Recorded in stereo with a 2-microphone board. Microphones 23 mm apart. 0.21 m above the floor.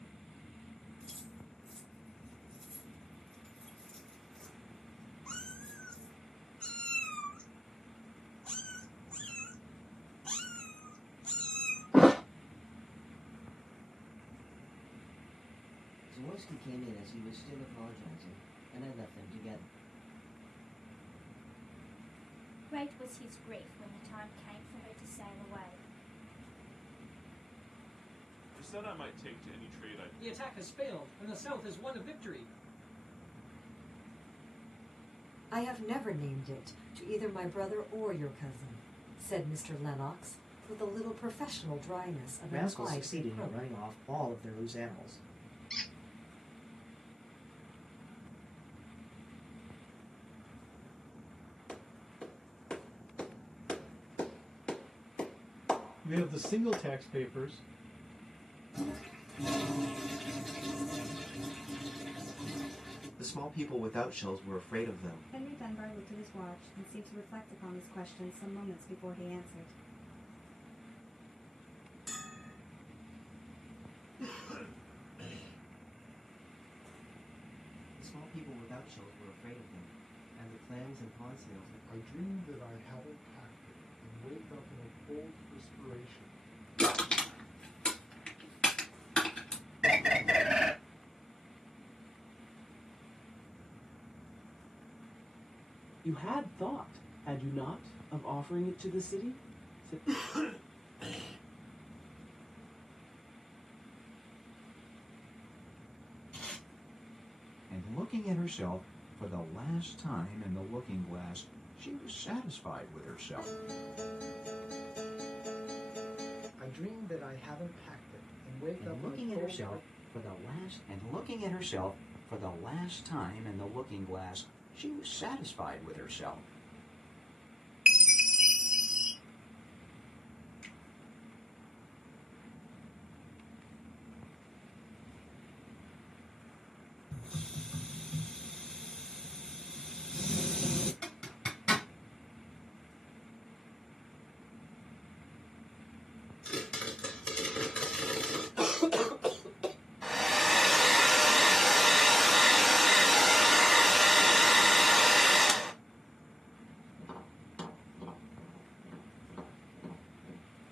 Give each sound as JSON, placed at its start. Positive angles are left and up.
{"t": 1.0, "sound": "keys jangling", "side_deg": 40, "distance_m": 2.0}
{"t": 5.3, "sound": "a cat meowing", "side_deg": 45, "distance_m": 0.8}
{"t": 11.9, "sound": "a thud", "side_deg": 5, "distance_m": 0.8}
{"t": 16.1, "sound": "a man speaking", "side_deg": 45, "distance_m": 1.3}
{"t": 22.7, "sound": "a woman speaking", "side_deg": 20, "distance_m": 1.1}
{"t": 28.6, "sound": "a man speaking", "side_deg": 15, "distance_m": 1.0}
{"t": 30.2, "sound": "a man speaking", "side_deg": 40, "distance_m": 2.5}
{"t": 35.5, "sound": "a woman speaking", "side_deg": 5, "distance_m": 1.3}
{"t": 42.5, "sound": "a man speaking", "side_deg": -20, "distance_m": 1.0}
{"t": 45.7, "sound": "a squeak", "side_deg": 20, "distance_m": 1.3}
{"t": 51.7, "sound": "a clap", "side_deg": 60, "distance_m": 2.5}
{"t": 56.0, "sound": "a man speaking", "side_deg": -30, "distance_m": 1.1}
{"t": 58.7, "sound": "a toilet flushing", "side_deg": 0, "distance_m": 1.5}
{"t": 63.2, "sound": "a man speaking", "side_deg": 55, "distance_m": 2.5}
{"t": 65.3, "sound": "a woman speaking", "side_deg": 55, "distance_m": 2.5}
{"t": 72.1, "sound": "a bell", "side_deg": 5, "distance_m": 0.7}
{"t": 74.2, "sound": "a cough", "side_deg": 40, "distance_m": 2.5}
{"t": 78.0, "sound": "a man speaking", "side_deg": 45, "distance_m": 1.7}
{"t": 81.9, "sound": "a man speaking", "side_deg": 30, "distance_m": 1.7}
{"t": 86.8, "sound": "crushing", "side_deg": 55, "distance_m": 2.0}
{"t": 89.8, "sound": "a bird", "side_deg": -45, "distance_m": 1.6}
{"t": 96.0, "sound": "a woman speaking", "side_deg": 65, "distance_m": 2.5}
{"t": 100.1, "sound": "a cough", "side_deg": -15, "distance_m": 1.1}
{"t": 106.3, "sound": "tape being pulled", "side_deg": 70, "distance_m": 1.9}
{"t": 107.7, "sound": "a man speaking", "side_deg": 40, "distance_m": 1.7}
{"t": 113.4, "sound": "a guitar", "side_deg": 75, "distance_m": 2.0}
{"t": 116.6, "sound": "a man speaking", "side_deg": -55, "distance_m": 1.9}
{"t": 118.8, "sound": "a man speaking", "side_deg": 65, "distance_m": 3.0}
{"t": 120.9, "sound": "a man speaking", "side_deg": 30, "distance_m": 1.3}
{"t": 127.9, "sound": "a chime", "side_deg": -40, "distance_m": 0.7}
{"t": 130.6, "sound": "a finger snap", "side_deg": 55, "distance_m": 3.0}
{"t": 137.1, "sound": "a hiss", "side_deg": 50, "distance_m": 0.9}
{"t": 141.0, "sound": "a zipper", "side_deg": 45, "distance_m": 2.0}
{"t": 146.4, "sound": "a pop", "side_deg": 65, "distance_m": 3.0}
{"t": 148.6, "sound": "a cough", "side_deg": -35, "distance_m": 1.5}
{"t": 150.0, "sound": "a hair dryer", "side_deg": 10, "distance_m": 0.8}
{"t": 157.0, "sound": "tapping", "side_deg": 55, "distance_m": 2.5}